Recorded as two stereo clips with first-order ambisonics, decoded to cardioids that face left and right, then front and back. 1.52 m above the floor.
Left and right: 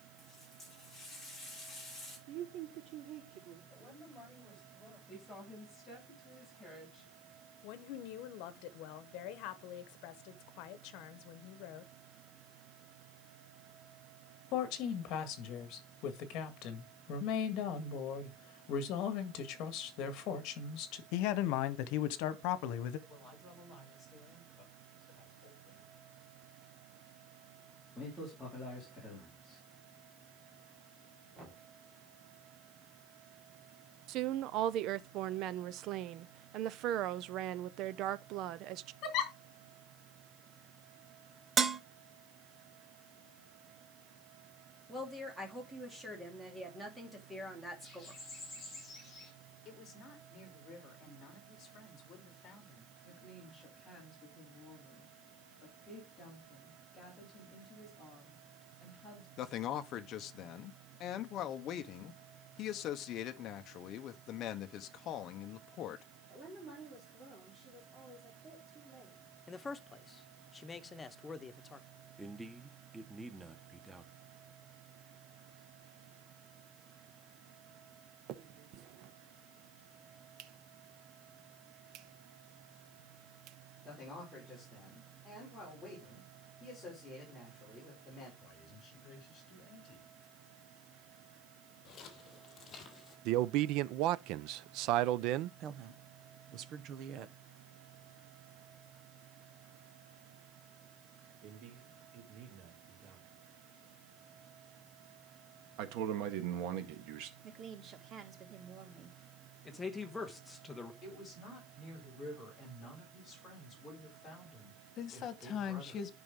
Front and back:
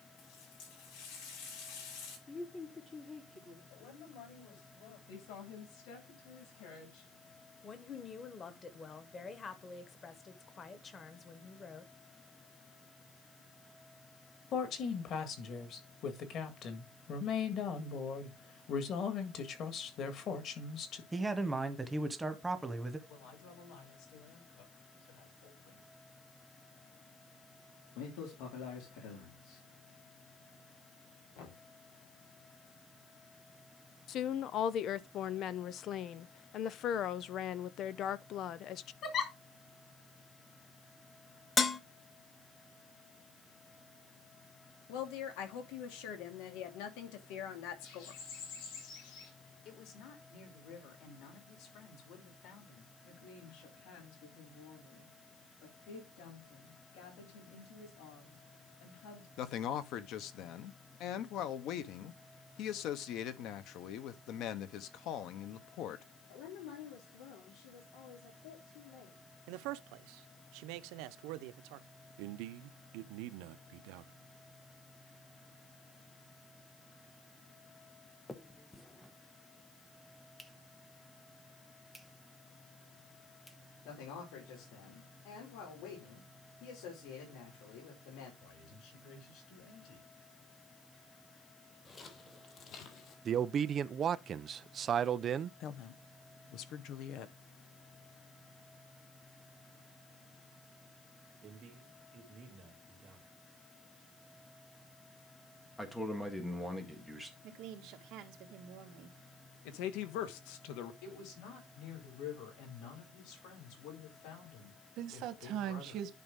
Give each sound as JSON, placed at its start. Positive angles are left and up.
{"t": 0.2, "sound": "a running tap", "azimuth_deg": 5, "distance_m": 6.5}
{"t": 2.3, "sound": "a woman speaking", "azimuth_deg": -70, "distance_m": 4.0}
{"t": 3.7, "sound": "a woman speaking", "azimuth_deg": 10, "distance_m": 8.5}
{"t": 5.1, "sound": "a woman speaking", "azimuth_deg": 5, "distance_m": 6.5}
{"t": 7.6, "sound": "a woman speaking", "azimuth_deg": 70, "distance_m": 1.2}
{"t": 14.5, "sound": "a woman speaking", "azimuth_deg": 55, "distance_m": 1.8}
{"t": 21.1, "sound": "a man speaking", "azimuth_deg": 100, "distance_m": 1.0}
{"t": 23.1, "sound": "a woman speaking", "azimuth_deg": -5, "distance_m": 6.5}
{"t": 27.9, "sound": "a man speaking", "azimuth_deg": 0, "distance_m": 4.0}
{"t": 31.4, "sound": "knocking", "azimuth_deg": -15, "distance_m": 3.5}
{"t": 34.1, "sound": "a woman speaking", "azimuth_deg": -50, "distance_m": 0.6}
{"t": 39.0, "sound": "a giggle", "azimuth_deg": 55, "distance_m": 2.5}
{"t": 41.6, "sound": "dishes clattering", "azimuth_deg": -55, "distance_m": 0.6}
{"t": 44.9, "sound": "a woman speaking", "azimuth_deg": -5, "distance_m": 2.5}
{"t": 47.8, "sound": "a bird", "azimuth_deg": 15, "distance_m": 7.5}
{"t": 49.6, "sound": "a woman speaking", "azimuth_deg": 35, "distance_m": 3.0}
{"t": 53.0, "sound": "a woman speaking", "azimuth_deg": 10, "distance_m": 7.5}
{"t": 59.4, "sound": "a man speaking", "azimuth_deg": 40, "distance_m": 0.9}
{"t": 66.3, "sound": "a woman speaking", "azimuth_deg": -10, "distance_m": 4.0}
{"t": 69.5, "sound": "a man speaking", "azimuth_deg": 165, "distance_m": 0.8}
{"t": 72.2, "sound": "a man speaking", "azimuth_deg": -170, "distance_m": 0.8}
{"t": 78.3, "sound": "a finger snap", "azimuth_deg": -85, "distance_m": 0.8}
{"t": 83.8, "sound": "a man speaking", "azimuth_deg": 10, "distance_m": 5.5}
{"t": 88.4, "sound": "a man speaking", "azimuth_deg": 35, "distance_m": 7.5}
{"t": 91.8, "sound": "footsteps", "azimuth_deg": 60, "distance_m": 1.9}
{"t": 93.2, "sound": "a man speaking", "azimuth_deg": -120, "distance_m": 0.5}
{"t": 95.6, "sound": "a woman speaking", "azimuth_deg": -45, "distance_m": 0.9}
{"t": 101.4, "sound": "a man speaking", "azimuth_deg": -120, "distance_m": 2.5}
{"t": 105.8, "sound": "a man speaking", "azimuth_deg": -90, "distance_m": 1.6}
{"t": 107.4, "sound": "a woman speaking", "azimuth_deg": -145, "distance_m": 2.5}
{"t": 109.7, "sound": "a man speaking", "azimuth_deg": 10, "distance_m": 1.4}
{"t": 111.0, "sound": "a woman speaking", "azimuth_deg": 10, "distance_m": 8.0}
{"t": 115.0, "sound": "a woman speaking", "azimuth_deg": 140, "distance_m": 1.0}